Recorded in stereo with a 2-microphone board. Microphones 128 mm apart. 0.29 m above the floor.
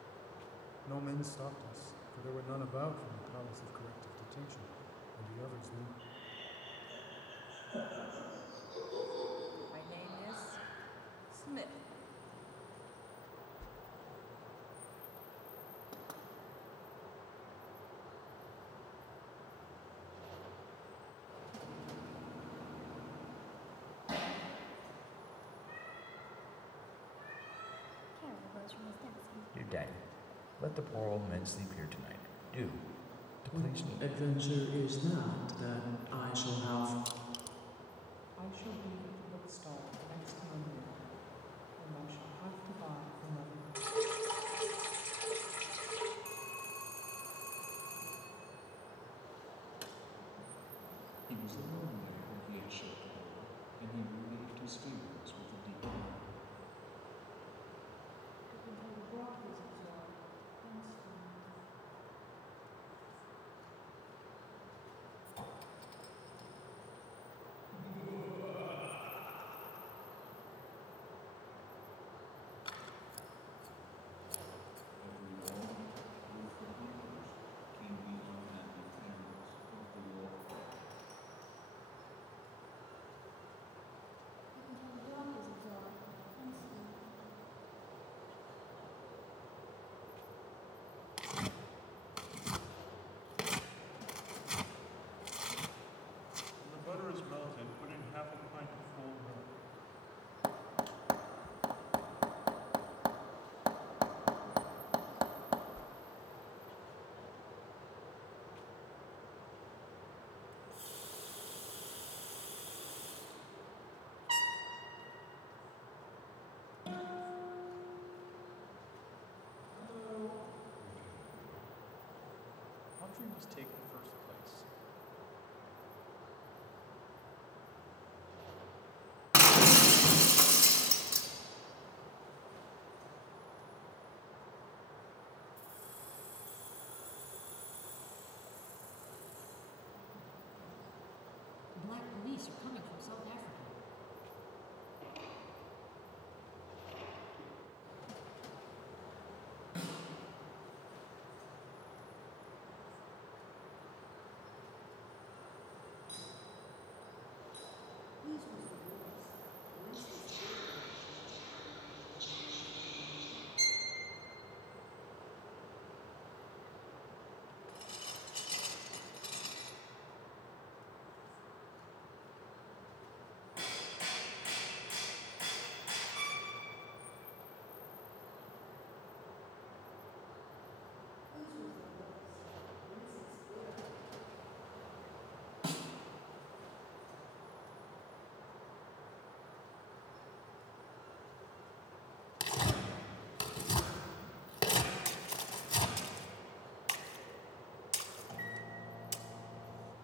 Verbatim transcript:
No men stopped us, for there were none about from the Palace of Corrective Detention, and the others knew. My name is Smith. Dear Daddy, let the poor old men sleep here tonight. Do. To please me. Adventure is that that I shall have. I shall be at the bookstall next Monday, and I shall have to buy another book. He was alone there when he had shut the door, and he relieved his feelings with a deep sigh. Audrey must take the first place. The black police are coming from South Africa.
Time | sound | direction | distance
0.9 | a man speaking | 25° left (ahead or behind) | 0.9 m
6.0 | laughter | 65° right (ahead or behind) | 7 m
9.7 | a woman speaking | 25° right (ahead or behind) | 1.0 m
13.6 | a whoosh | 25° left (ahead or behind) | 0.7 m
15.9 | knocking | 40° right (ahead or behind) | 1.4 m
21.6 | a gunshot | 60° right (ahead or behind) | 7.5 m
24.1 | hammering | 40° right (ahead or behind) | 8.5 m
25.6 | a cat meowing | 60° right (ahead or behind) | 7 m
28.1 | a woman speaking | 10° left (ahead or behind) | 1.2 m
29.5 | a man speaking | 15° left (ahead or behind) | 1.0 m
33.5 | a woman speaking | 20° left (ahead or behind) | 3.5 m
37.0 | crushing | 40° right (ahead or behind) | 0.6 m
38.4 | a woman speaking | 20° right (ahead or behind) | 1.2 m
43.8 | dripping | 15° right (ahead or behind) | 0.9 m
46.2 | a phone ringing | 20° left (ahead or behind) | 2 m
49.8 | a drawer | 15° right (ahead or behind) | 1.3 m
51.3 | a man speaking | 60° right (ahead or behind) | 2.5 m
55.8 | tapping | 35° right (ahead or behind) | 3.5 m
58.5 | a woman speaking | 80° right | 4.5 m
65.2 | a clink | 45° left (ahead or behind) | 1.4 m
67.7 | laughter | 30° left (ahead or behind) | 3.5 m
72.7 | scissors | 40° left (ahead or behind) | 1.3 m
75.0 | a man speaking | 65° right (ahead or behind) | 3 m
80.4 | a clink | 55° right (ahead or behind) | 5 m
84.5 | a woman speaking | 60° right (ahead or behind) | 4 m
91.2 | tearing paper | 10° right (ahead or behind) | 0.6 m
96.6 | a man speaking | 5° right (ahead or behind) | 1.7 m
100.4 | tapping | 45° right (ahead or behind) | 0.6 m
105.8 | a whoosh | 20° left (ahead or behind) | 0.6 m
110.5 | a running tap | 55° right (ahead or behind) | 2.5 m
114.3 | a trumpet | 55° right (ahead or behind) | 1.3 m
116.9 | a guitar | 40° right (ahead or behind) | 4 m
119.7 | a man speaking | 50° right (ahead or behind) | 4 m
123.0 | a man speaking | 5° right (ahead or behind) | 1.3 m
129.3 | breaking glass | 25° right (ahead or behind) | 1.5 m
135.6 | keys jangling | 25° right (ahead or behind) | 3.5 m
141.8 | a man speaking | 45° left (ahead or behind) | 2.5 m
145.0 | a drawer | 60° right (ahead or behind) | 3.5 m
149.8 | a snare drum | 40° right (ahead or behind) | 5 m
156.1 | a clink | 75° right (ahead or behind) | 4.5 m
158.2 | a woman speaking | 50° right (ahead or behind) | 2 m
159.9 | whispering | 35° right (ahead or behind) | 6.5 m
163.6 | a violin | 35° left (ahead or behind) | 1.7 m
167.7 | dishes clattering | 45° left (ahead or behind) | 1.3 m
173.6 | hammering | 45° right (ahead or behind) | 8 m
176.1 | a trumpet | 65° right (ahead or behind) | 8 m
181.3 | a woman speaking | 65° right (ahead or behind) | 8.5 m
185.6 | a snare drum | 50° right (ahead or behind) | 1.2 m
192.4 | tearing paper | 40° left (ahead or behind) | 1.2 m
195.1 | a splash | 60° right (ahead or behind) | 0.7 m
198.2 | a microwave | 30° right (ahead or behind) | 1.1 m